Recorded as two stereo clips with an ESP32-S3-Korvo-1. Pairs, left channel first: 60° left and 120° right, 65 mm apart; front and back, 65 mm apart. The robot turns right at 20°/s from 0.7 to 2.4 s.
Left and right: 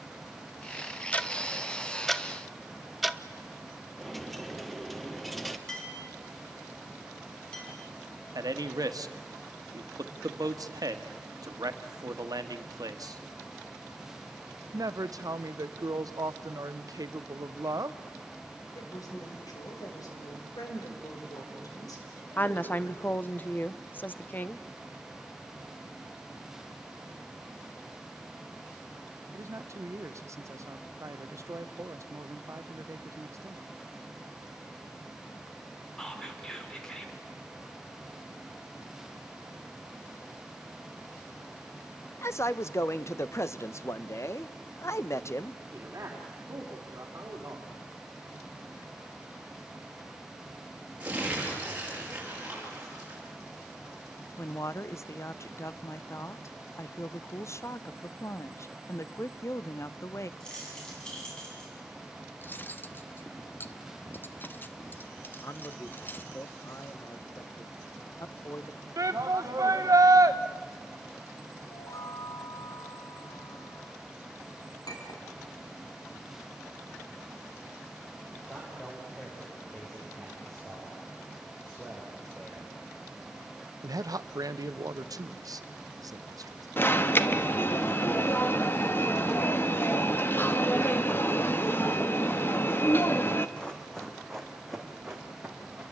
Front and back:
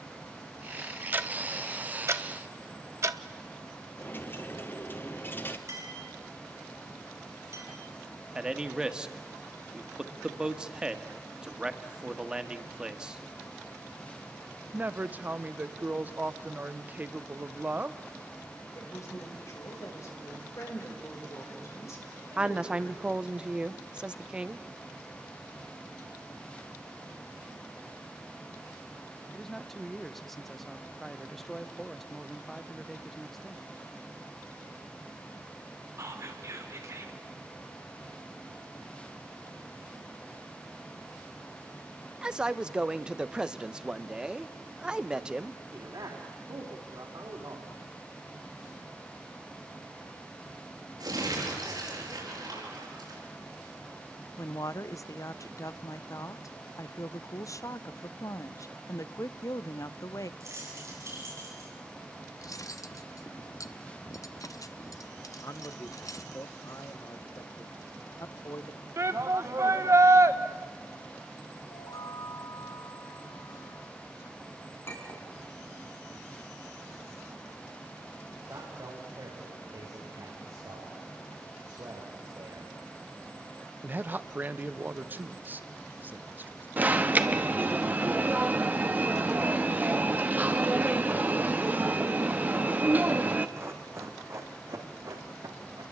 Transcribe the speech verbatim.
At any risk, we put the boat's head direct for the landing place. Never tell me that girls often are incapable of love. It was natural that as a mere friend of Lord Warburton's. And that I'm beholden to you, says the king. It is not two years since I saw the Prior destroy a forest more than five hundred acres in extent. As I was going to the president's one day, I met him. He ran over for how long? When water is the object of my thought, I feel the cool shock of the plunge and the quick yielding of the weight. Onward we went, both I and my respective, up toward the... Business lady! And have hot brandy and water too, said Mister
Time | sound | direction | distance
1.1 | ticking | 125° left | 1.0 m
4.0 | a dropped coin | 30° right | 1.4 m
5.7 | a clink | 135° left | 5.5 m
8.3 | a man speaking | 105° right | 1.6 m
14.7 | a woman speaking | 120° right | 1.2 m
18.8 | a woman speaking | 40° left | 6 m
22.4 | a woman speaking | 110° left | 0.8 m
29.3 | a man speaking | 85° right | 0.8 m
36.0 | whispering | 140° left | 4 m
42.2 | a man speaking | 105° left | 0.9 m
45.7 | a man speaking | 160° right | 3.5 m
51.0 | crumpling | 170° left | 9 m
54.4 | a woman speaking | 25° left | 0.5 m
60.4 | keys jangling | 135° left | 8.5 m
62.4 | cutlery clinking | 5° left | 0.9 m
65.4 | a man speaking | 30° left | 1.0 m
69.0 | a shout | 140° right | 1.6 m
71.7 | a chime | 25° left | 1.2 m
74.9 | a clink | 50° left | 6 m
78.5 | a man speaking | 145° left | 5 m
83.8 | a man speaking | 120° right | 1.0 m
86.8 | an alarm | 115° left | 1.2 m
93.6 | running footsteps | 130° left | 2.5 m